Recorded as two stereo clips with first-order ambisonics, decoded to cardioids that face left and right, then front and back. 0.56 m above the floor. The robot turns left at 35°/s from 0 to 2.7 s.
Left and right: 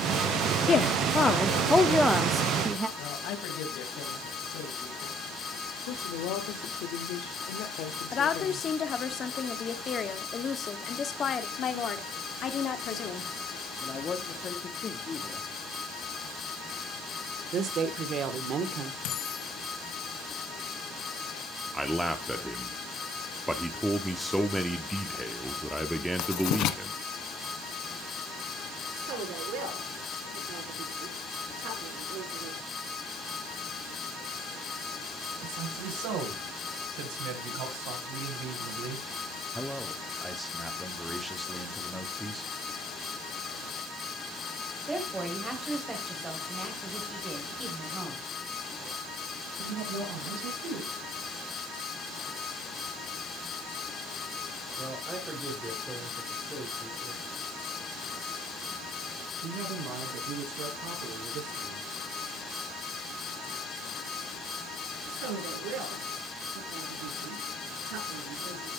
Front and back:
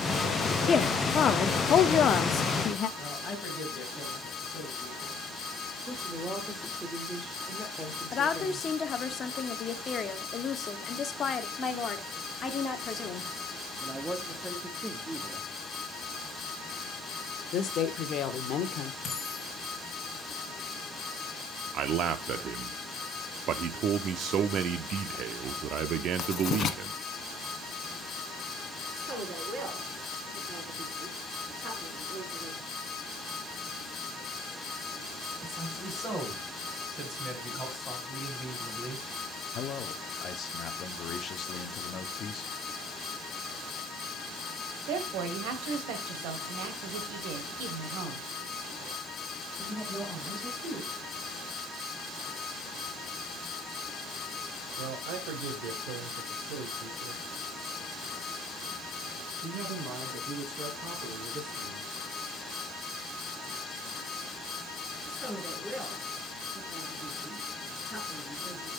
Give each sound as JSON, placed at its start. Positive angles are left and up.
{"t": 0.7, "sound": "a woman speaking", "azimuth_deg": 45, "distance_m": 0.7}
{"t": 3.0, "sound": "a man speaking", "azimuth_deg": 80, "distance_m": 3.5}
{"t": 5.9, "sound": "a woman speaking", "azimuth_deg": 95, "distance_m": 1.3}
{"t": 8.1, "sound": "a woman speaking", "azimuth_deg": 40, "distance_m": 1.0}
{"t": 11.6, "sound": "a woman speaking", "azimuth_deg": 50, "distance_m": 1.5}
{"t": 13.8, "sound": "a man speaking", "azimuth_deg": 100, "distance_m": 0.8}
{"t": 17.5, "sound": "a woman speaking", "azimuth_deg": -40, "distance_m": 1.2}
{"t": 19.0, "sound": "a dropped coin", "azimuth_deg": 70, "distance_m": 2.5}
{"t": 21.7, "sound": "a man speaking", "azimuth_deg": -175, "distance_m": 0.7}
{"t": 26.2, "sound": "writing", "azimuth_deg": 60, "distance_m": 1.1}
{"t": 28.9, "sound": "a woman speaking", "azimuth_deg": -120, "distance_m": 7.0}
{"t": 35.4, "sound": "a man speaking", "azimuth_deg": -100, "distance_m": 3.0}
{"t": 39.5, "sound": "a man speaking", "azimuth_deg": -5, "distance_m": 0.9}
{"t": 44.9, "sound": "a woman speaking", "azimuth_deg": -165, "distance_m": 2.5}
{"t": 49.6, "sound": "a woman speaking", "azimuth_deg": -100, "distance_m": 3.5}
{"t": 54.8, "sound": "a man speaking", "azimuth_deg": -165, "distance_m": 2.5}
{"t": 59.4, "sound": "a man speaking", "azimuth_deg": -125, "distance_m": 5.5}
{"t": 65.1, "sound": "a woman speaking", "azimuth_deg": -80, "distance_m": 5.5}